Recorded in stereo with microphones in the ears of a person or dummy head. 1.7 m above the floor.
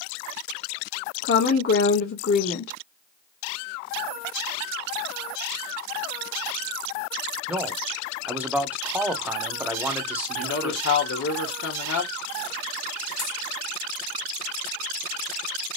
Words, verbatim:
Common ground of agreement. No, I was about to call upon him, but I wanted to see... You notice how the river's coming up?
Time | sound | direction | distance
1.2 | a woman speaking | 50° left (ahead or behind) | 0.7 m
7.5 | a man speaking | 5° right (ahead or behind) | 0.5 m
10.3 | a man speaking | 60° left (ahead or behind) | 1.2 m
13.2 | a dropped coin | 20° left (ahead or behind) | 1.5 m